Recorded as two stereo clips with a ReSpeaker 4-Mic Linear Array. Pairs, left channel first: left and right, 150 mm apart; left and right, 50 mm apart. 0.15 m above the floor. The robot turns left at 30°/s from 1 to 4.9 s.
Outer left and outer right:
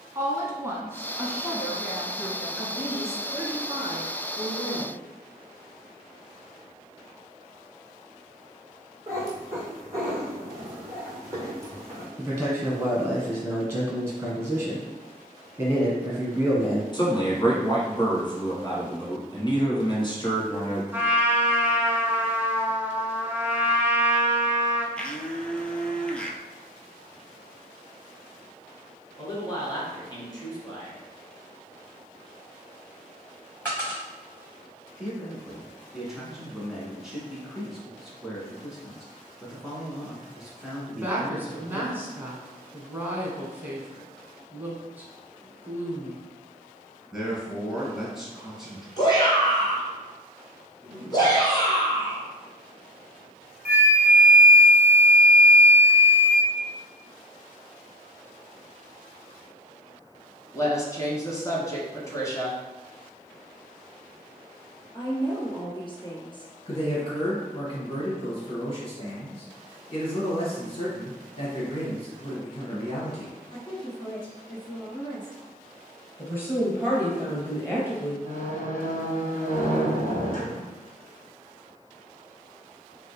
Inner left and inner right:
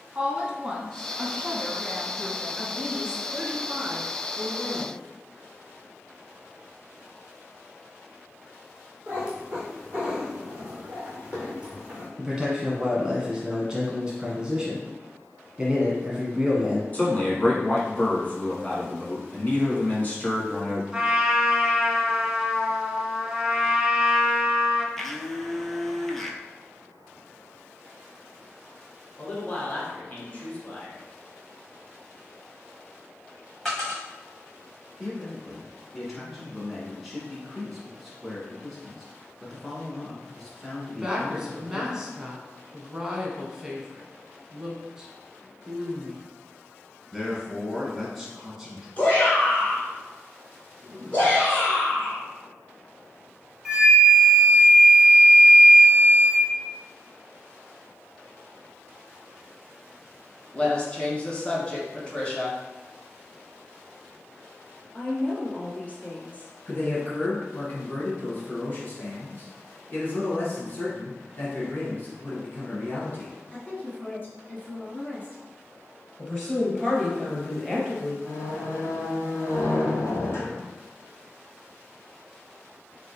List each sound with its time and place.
0.1 s a woman speaking: 20° right (ahead or behind), 1.1 m; by 2.7 s centre (ahead or behind), 1.1 m
2.6 s a woman speaking: 25° right, 1.1 m; by 5.0 s 95° right, 1.1 m
9.1 s a cat meowing: 20° right (ahead or behind), 2.0 m
12.2 s a man speaking: 15° right (ahead or behind), 1.5 m
16.9 s a man speaking: 30° left (ahead or behind), 1.4 m
20.9 s a trumpet: 10° right (ahead or behind), 0.7 m
25.0 s a blender: 5° left (ahead or behind), 0.6 m
29.2 s a man speaking: 25° left (ahead or behind), 1.8 m
33.6 s a dropped coin: 10° left (ahead or behind), 2.0 m
35.0 s a man speaking: 5° right (ahead or behind), 1.4 m
40.9 s a woman speaking: 10° right (ahead or behind), 1.0 m
47.1 s a man speaking: centre (ahead or behind), 1.7 m
49.0 s a shout: 30° left (ahead or behind), 2 m
53.6 s a flute: 15° right (ahead or behind), 0.7 m
60.5 s a woman speaking: 20° left (ahead or behind), 1.0 m
64.9 s a woman speaking: 35° left (ahead or behind), 1.9 m
66.7 s a man speaking: 35° left (ahead or behind), 1.9 m
73.5 s a woman speaking: 30° left (ahead or behind), 1.8 m
76.2 s a woman speaking: 15° left (ahead or behind), 1.8 m
78.2 s a squeak: 65° left (ahead or behind), 1.8 m